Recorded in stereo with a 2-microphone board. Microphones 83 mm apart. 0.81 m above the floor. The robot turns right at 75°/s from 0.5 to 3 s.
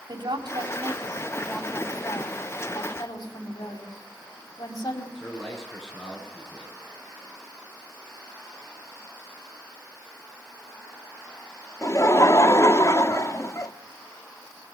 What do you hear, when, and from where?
0.1 s a woman speaking: 60° right, 4.5 m; by 5.0 s 130° left, 4.5 m
5.2 s a man speaking: 10° left (ahead or behind), 9.5 m
11.8 s laughter: 40° left (ahead or behind), 0.9 m